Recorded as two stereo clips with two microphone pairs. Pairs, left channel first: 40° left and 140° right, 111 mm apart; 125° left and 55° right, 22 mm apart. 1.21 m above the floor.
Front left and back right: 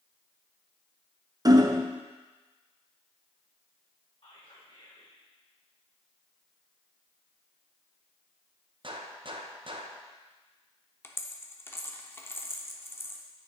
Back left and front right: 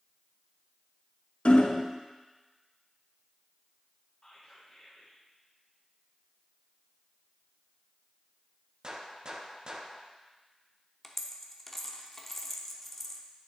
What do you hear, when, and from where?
1.4 s hammering: 165° left, 0.6 m
4.2 s whispering: 75° left, 1.2 m
8.8 s a gunshot: 105° right, 0.8 m
11.0 s a dropped coin: 60° left, 0.8 m